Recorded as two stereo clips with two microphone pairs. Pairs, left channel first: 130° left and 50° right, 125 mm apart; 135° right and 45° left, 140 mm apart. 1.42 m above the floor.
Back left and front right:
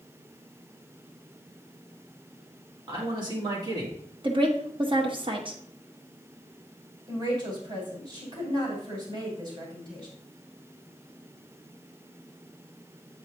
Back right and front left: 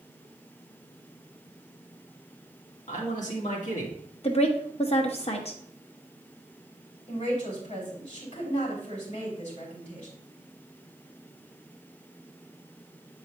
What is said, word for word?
I want to see my kitty. The brig was out of sight. In Rachel's presence, she could not have first made this recantation.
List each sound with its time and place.
2.9 s a man speaking: 105° right, 2 m
4.2 s a woman speaking: 95° right, 0.8 m
7.1 s a woman speaking: 105° right, 4 m